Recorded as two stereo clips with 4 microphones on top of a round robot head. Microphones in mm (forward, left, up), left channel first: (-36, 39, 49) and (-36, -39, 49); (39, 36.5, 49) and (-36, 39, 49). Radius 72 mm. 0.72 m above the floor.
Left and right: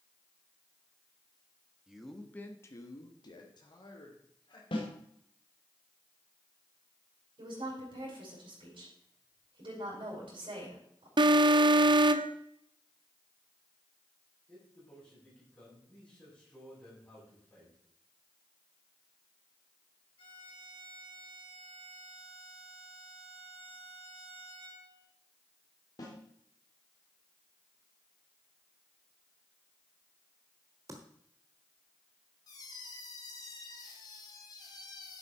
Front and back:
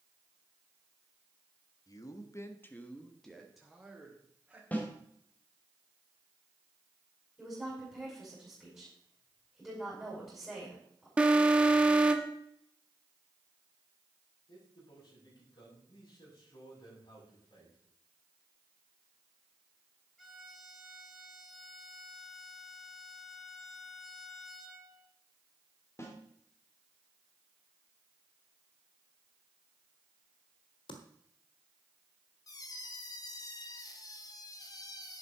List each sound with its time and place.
1.9 s a man speaking: 10° right, 1.5 m; by 4.6 s 105° left, 3.5 m
4.7 s a snare drum: 70° left, 2.5 m
7.4 s a woman speaking: 90° right, 5.5 m
11.2 s an alarm: 105° right, 0.7 m
14.5 s a man speaking: 10° left, 7 m
20.2 s a violin: 85° left, 4 m
26.0 s a snare drum: 50° left, 2.5 m
30.9 s typing on a keyboard: 30° right, 1.2 m
32.5 s a squeak: 35° left, 1.5 m